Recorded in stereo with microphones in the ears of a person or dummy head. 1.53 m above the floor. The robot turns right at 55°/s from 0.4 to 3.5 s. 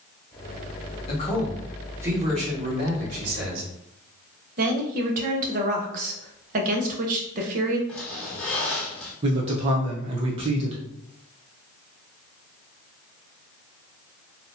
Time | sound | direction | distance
1.1 | a man speaking | 145° left | 1.4 m
4.6 | a woman speaking | 55° right (ahead or behind) | 0.8 m
7.9 | a squeak | 5° left (ahead or behind) | 1.3 m
9.2 | a man speaking | 30° right (ahead or behind) | 0.6 m